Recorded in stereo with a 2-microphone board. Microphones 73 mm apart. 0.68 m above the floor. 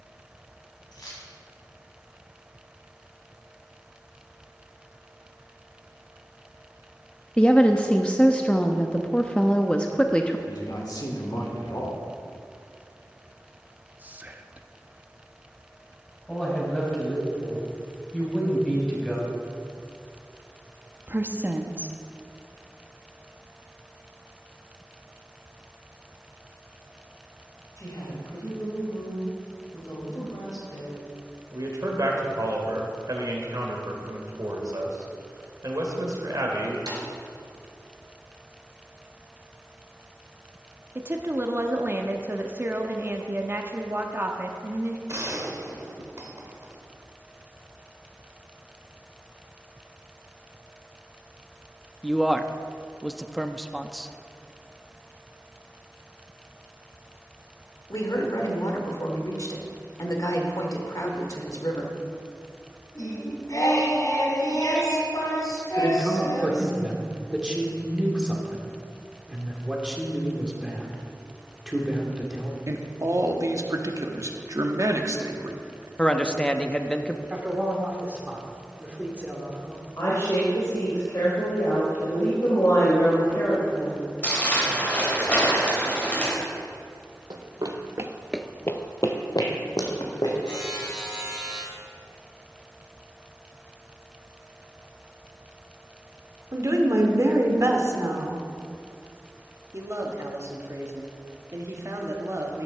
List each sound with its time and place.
0.9 s keys jangling: 70° left (ahead or behind), 3.5 m
7.4 s a woman speaking: 15° left (ahead or behind), 0.6 m
10.5 s a man speaking: 65° left (ahead or behind), 2.5 m
14.0 s whispering: 25° right (ahead or behind), 0.7 m
16.3 s a man speaking: 15° left (ahead or behind), 4.5 m
21.1 s a woman speaking: 30° right (ahead or behind), 0.7 m
27.8 s a woman speaking: 60° left (ahead or behind), 3.5 m
31.5 s a man speaking: 55° right (ahead or behind), 2.5 m
36.9 s a snare drum: 70° right (ahead or behind), 3.5 m
41.0 s a woman speaking: 30° right (ahead or behind), 0.9 m
45.1 s a gunshot: 45° right (ahead or behind), 1.9 m
52.0 s a man speaking: 5° right (ahead or behind), 0.5 m
57.9 s a woman speaking: 50° left (ahead or behind), 2 m
63.0 s singing: 50° left (ahead or behind), 2.5 m
65.8 s a man speaking: 10° right (ahead or behind), 2.0 m
72.7 s a man speaking: 50° right (ahead or behind), 1.1 m
76.0 s a man speaking: 15° left (ahead or behind), 0.7 m
77.3 s a man speaking: 15° right (ahead or behind), 1.9 m
80.0 s a woman speaking: 50° left (ahead or behind), 3 m
84.2 s crumpling: 25° left (ahead or behind), 4 m
87.3 s running footsteps: 65° right (ahead or behind), 1.6 m; by 90.4 s 65° left (ahead or behind), 3 m
90.5 s a buzzer: 70° left (ahead or behind), 5 m
96.5 s a woman speaking: 45° right (ahead or behind), 1.5 m
99.7 s a man speaking: 45° right (ahead or behind), 1.6 m